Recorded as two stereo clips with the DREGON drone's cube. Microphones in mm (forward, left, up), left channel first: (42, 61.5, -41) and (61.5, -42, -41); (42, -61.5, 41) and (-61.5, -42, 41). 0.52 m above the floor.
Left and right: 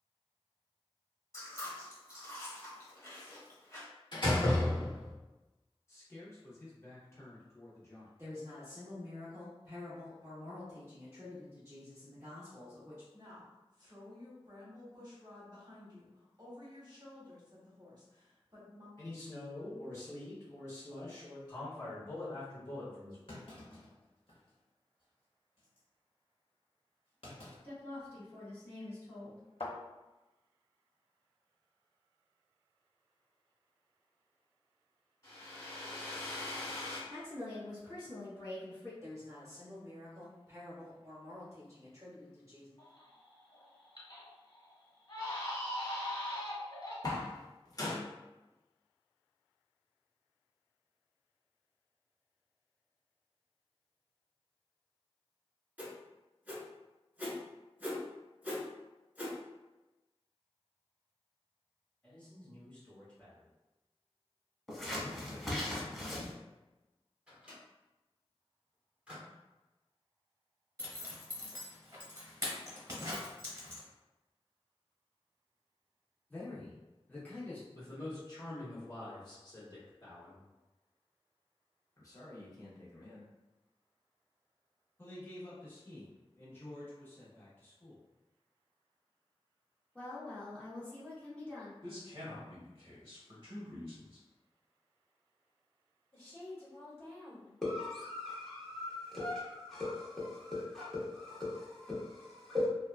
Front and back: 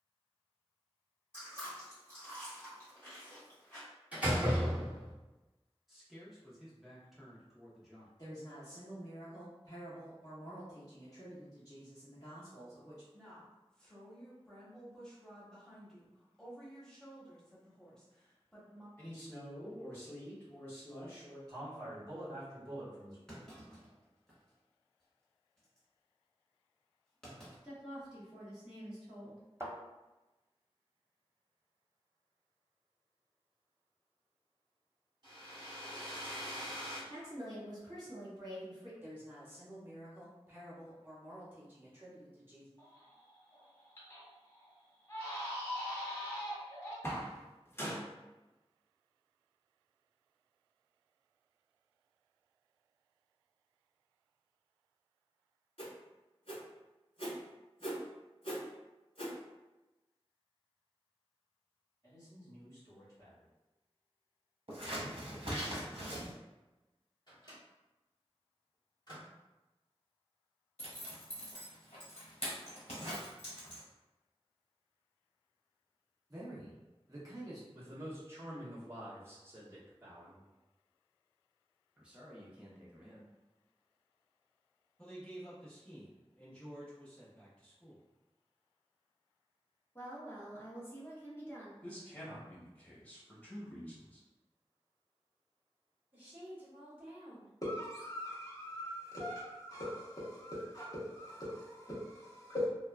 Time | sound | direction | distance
1.3 | chewing | 55° left | 1.6 m
4.1 | a door slam | 95° left | 0.9 m
5.9 | a man speaking | 80° left | 0.7 m
8.2 | a woman speaking | 35° right | 0.8 m
13.1 | a woman speaking | 95° right | 1.0 m
19.0 | a man speaking | 55° left | 1.7 m
21.5 | a man speaking | 130° left | 1.6 m
23.3 | a clunk | 70° left | 1.0 m
27.6 | a woman speaking | 85° left | 1.2 m
29.6 | a thud | 110° left | 1.1 m
35.2 | a hair dryer | 140° left | 1.4 m
37.1 | a woman speaking | 130° left | 1.6 m
39.0 | a woman speaking | 125° right | 1.0 m
42.8 | a baby crying | 50° left | 1.3 m
47.0 | a door slam | 50° left | 0.7 m
55.8 | a whoosh | 5° right | 0.9 m
62.0 | a man speaking | 30° left | 1.4 m
64.7 | scissors | 170° right | 0.8 m
67.3 | a microwave | 5° right | 1.1 m
70.8 | a zipper | 20° right | 1.1 m
76.3 | a man speaking | 160° left | 0.7 m
77.7 | a man speaking | 115° left | 1.0 m
82.0 | a man speaking | 95° left | 0.7 m
85.0 | a man speaking | 55° left | 1.0 m
90.0 | a woman speaking | 35° left | 0.8 m
91.8 | a man speaking | 85° right | 0.9 m
96.1 | a woman speaking | 120° left | 1.4 m
97.6 | a scream | 15° left | 0.8 m